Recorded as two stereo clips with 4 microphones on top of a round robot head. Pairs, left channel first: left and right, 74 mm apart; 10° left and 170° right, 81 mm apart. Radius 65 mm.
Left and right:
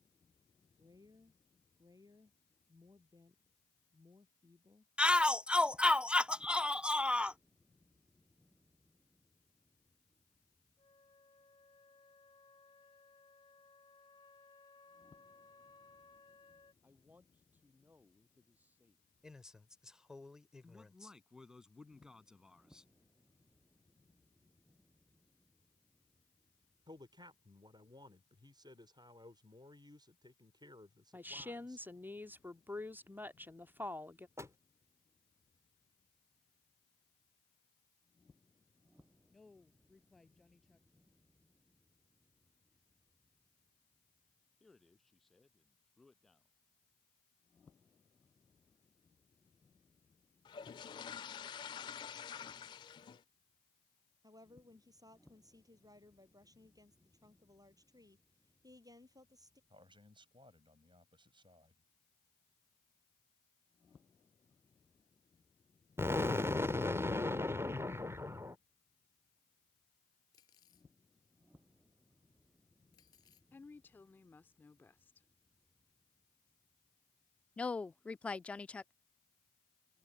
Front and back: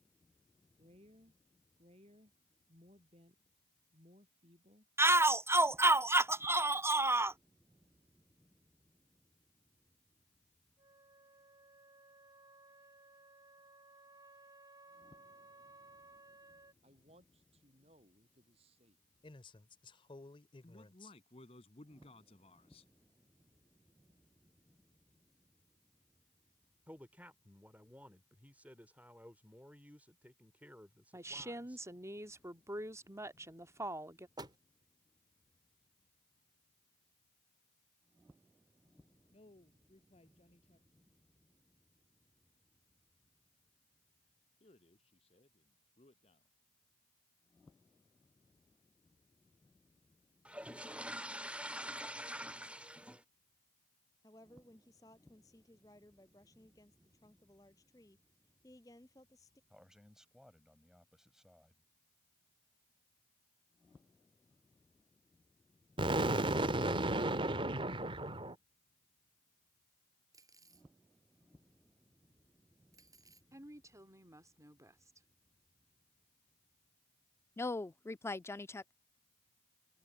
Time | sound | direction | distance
0.8 | a woman speaking | 145° right | ?
5.0 | a shout | 155° right | ?
10.8 | a flute | 145° left | ?
16.8 | a man speaking | 165° right | ?
19.2 | a man speaking | 10° right | ?
20.6 | a man speaking | 10° right | ?
26.9 | a man speaking | 100° right | ?
31.1 | a woman speaking | 140° right | ?
34.4 | a door slam | 140° right | ?
39.3 | a woman speaking | 5° left | ?
44.6 | a man speaking | straight ahead | ?
50.5 | a toilet flushing | 110° left | ?
54.2 | a woman speaking | 50° right | ?
59.7 | a man speaking | 85° right | ?
66.0 | an explosion | 150° right | ?
70.3 | cutlery clinking | 140° left | ?
73.5 | a woman speaking | 150° left | ?
77.6 | a woman speaking | 30° left | ?